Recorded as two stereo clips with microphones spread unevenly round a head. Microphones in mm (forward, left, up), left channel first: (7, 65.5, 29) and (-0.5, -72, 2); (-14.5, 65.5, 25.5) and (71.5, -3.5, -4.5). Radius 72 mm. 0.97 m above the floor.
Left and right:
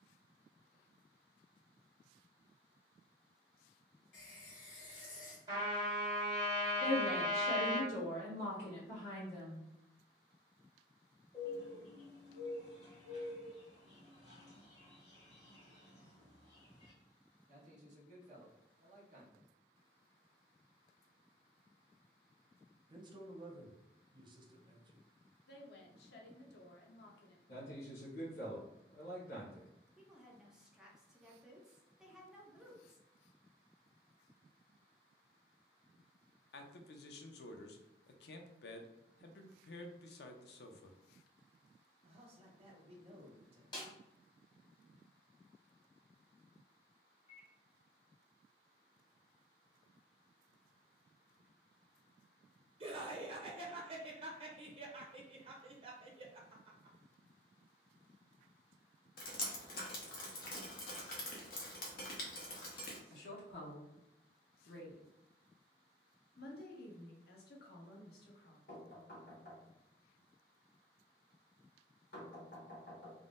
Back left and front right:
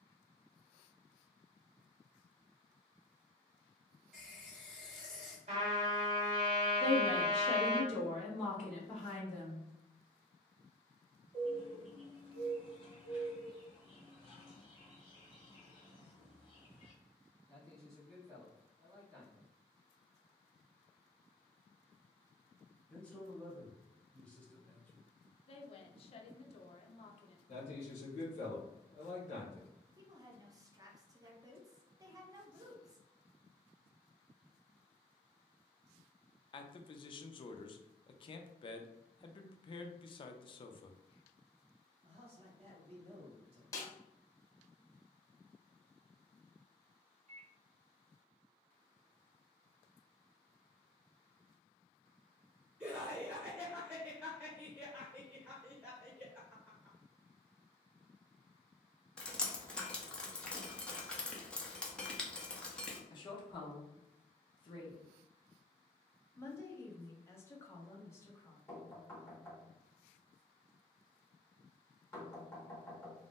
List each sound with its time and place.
4.1 s a running tap: 55° left, 1.3 m
5.5 s a trumpet: 35° right, 1.6 m
6.8 s a woman speaking: 95° left, 1.4 m
11.3 s a bird: 120° left, 1.6 m
17.5 s a man speaking: 95° right, 1.2 m
22.9 s a man speaking: 125° right, 0.7 m
25.5 s a woman speaking: 100° left, 0.7 m
27.5 s a man speaking: 110° left, 1.0 m
30.0 s a woman speaking: 20° right, 0.7 m
36.5 s a man speaking: 90° left, 0.5 m
42.0 s a man speaking: 55° right, 1.2 m
43.7 s a snare drum: 120° left, 0.9 m
47.3 s a microwave: 30° right, 1.2 m
52.8 s laughter: 100° right, 0.7 m
59.2 s dripping: 60° left, 0.9 m
63.1 s a woman speaking: 90° left, 0.8 m
66.4 s a woman speaking: 70° left, 0.9 m
68.7 s knocking: 70° left, 1.4 m